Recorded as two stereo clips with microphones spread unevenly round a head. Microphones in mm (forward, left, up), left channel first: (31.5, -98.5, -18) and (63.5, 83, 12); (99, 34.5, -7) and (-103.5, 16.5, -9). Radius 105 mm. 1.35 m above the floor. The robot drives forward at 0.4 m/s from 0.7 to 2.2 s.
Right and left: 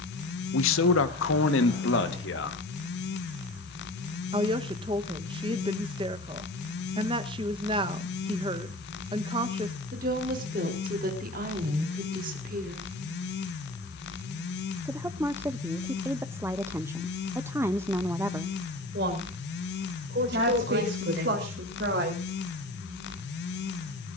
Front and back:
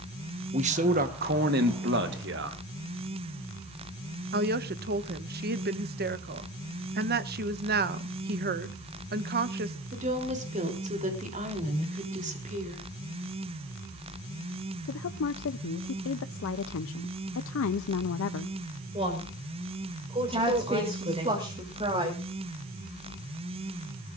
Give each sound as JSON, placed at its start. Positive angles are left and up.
{"t": 0.5, "sound": "a man speaking", "azimuth_deg": -115, "distance_m": 1.2}
{"t": 4.3, "sound": "a woman speaking", "azimuth_deg": 145, "distance_m": 1.0}
{"t": 9.9, "sound": "a woman speaking", "azimuth_deg": 130, "distance_m": 3.5}
{"t": 14.8, "sound": "a woman speaking", "azimuth_deg": 0, "distance_m": 0.6}
{"t": 18.9, "sound": "a woman speaking", "azimuth_deg": 125, "distance_m": 5.0}
{"t": 20.3, "sound": "a woman speaking", "azimuth_deg": 125, "distance_m": 3.0}